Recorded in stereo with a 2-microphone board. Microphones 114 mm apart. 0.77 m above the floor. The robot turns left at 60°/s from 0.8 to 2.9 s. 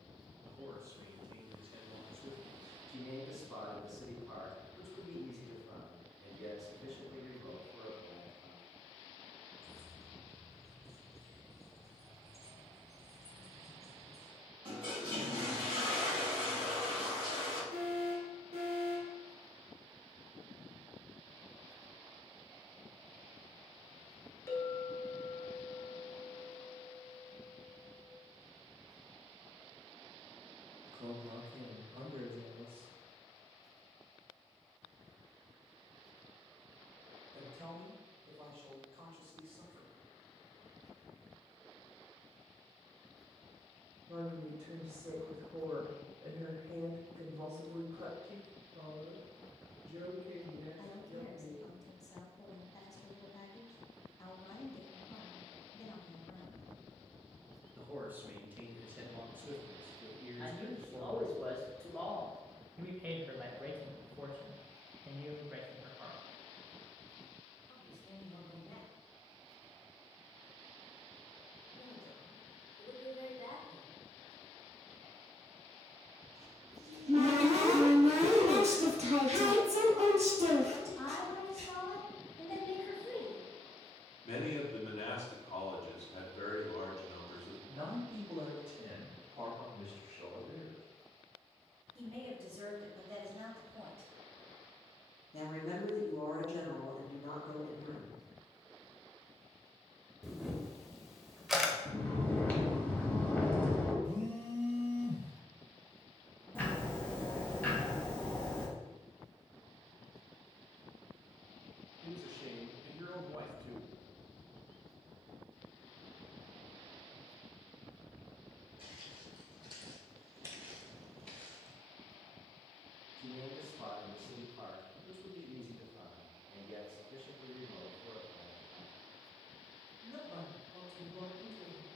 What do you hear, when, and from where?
0.4 s a man speaking: 25° right, 0.8 m; by 2.8 s 145° right, 0.8 m
2.9 s a man speaking: 5° right (ahead or behind), 1.5 m
9.6 s keys jangling: 65° left (ahead or behind), 0.9 m
14.7 s a toilet flushing: 50° right (ahead or behind), 1.1 m
17.7 s an alarm: 75° right (ahead or behind), 1.8 m
24.5 s a clink: 25° left (ahead or behind), 0.8 m
30.9 s a man speaking: 55° right (ahead or behind), 0.9 m
37.3 s a man speaking: 50° right (ahead or behind), 1.6 m
44.1 s a woman speaking: 65° right (ahead or behind), 1.9 m
48.2 s a woman speaking: 70° right (ahead or behind), 1.9 m
50.8 s a woman speaking: 30° left (ahead or behind), 0.8 m
57.7 s a man speaking: 15° right (ahead or behind), 0.7 m
60.4 s a man speaking: 5° left (ahead or behind), 1.1 m
62.8 s a man speaking: 15° right (ahead or behind), 0.6 m
67.7 s a man speaking: 30° left (ahead or behind), 1.5 m
71.7 s a woman speaking: 75° left (ahead or behind), 1.6 m
76.2 s a cupboard door: 70° right (ahead or behind), 0.7 m
80.7 s a woman speaking: 20° left (ahead or behind), 0.7 m
84.2 s a man speaking: 70° left (ahead or behind), 1.2 m
87.7 s a man speaking: 60° right (ahead or behind), 1.7 m
92.0 s a woman speaking: 55° right (ahead or behind), 1.8 m
95.3 s a woman speaking: 65° left (ahead or behind), 1.1 m
100.2 s a camera shutter: centre (ahead or behind), 0.5 m
101.8 s snoring: 15° left (ahead or behind), 0.7 m
104.0 s a phone buzzing: 70° left (ahead or behind), 1.7 m
106.5 s ticking: 15° left (ahead or behind), 1.0 m
112.0 s a man speaking: 35° right (ahead or behind), 0.8 m
118.8 s footsteps: 50° right (ahead or behind), 1.5 m; by 121.8 s 25° left (ahead or behind), 0.9 m
123.2 s a man speaking: 50° right (ahead or behind), 1.5 m
130.0 s a man speaking: 25° right (ahead or behind), 1.2 m